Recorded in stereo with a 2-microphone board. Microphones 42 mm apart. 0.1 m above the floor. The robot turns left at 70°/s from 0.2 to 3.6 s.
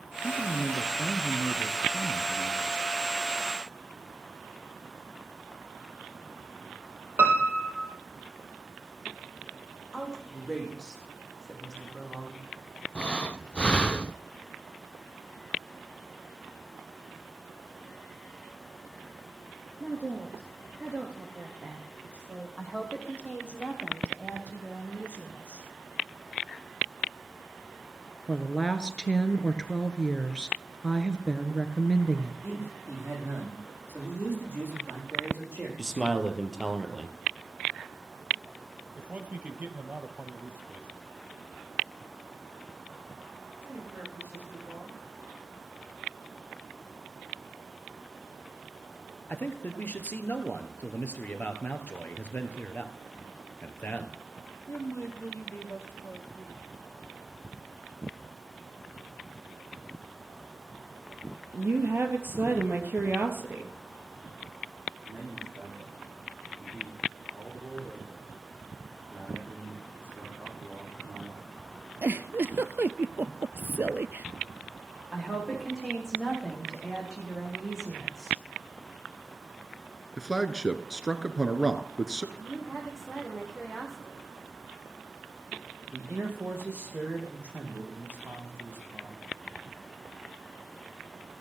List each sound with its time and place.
0.2 s a man speaking: 15° left (ahead or behind), 1.1 m; by 2.7 s 15° right (ahead or behind), 1.1 m
7.2 s a piano: 55° right (ahead or behind), 3 m
9.9 s a woman speaking: 10° left (ahead or behind), 5.5 m
12.9 s breathing: 25° left (ahead or behind), 0.6 m
19.8 s a woman speaking: 30° right (ahead or behind), 2.5 m
22.6 s a woman speaking: 35° left (ahead or behind), 4 m
28.3 s a woman speaking: 20° left (ahead or behind), 1.5 m
32.4 s a man speaking: 55° right (ahead or behind), 6 m
35.8 s a man speaking: centre (ahead or behind), 2.5 m
39.0 s a man speaking: 40° right (ahead or behind), 2 m
43.6 s a man speaking: 50° right (ahead or behind), 9.5 m
49.3 s a man speaking: 45° left (ahead or behind), 1.9 m
54.7 s a woman speaking: 60° left (ahead or behind), 3 m
61.5 s a woman speaking: 55° right (ahead or behind), 2.5 m
65.0 s a man speaking: 60° right (ahead or behind), 8 m
72.0 s a giggle: 55° right (ahead or behind), 0.6 m
75.1 s a woman speaking: 5° left (ahead or behind), 8 m
80.2 s a man speaking: 5° right (ahead or behind), 1.1 m
82.3 s a woman speaking: 5° left (ahead or behind), 5 m
85.9 s a man speaking: 50° right (ahead or behind), 4.5 m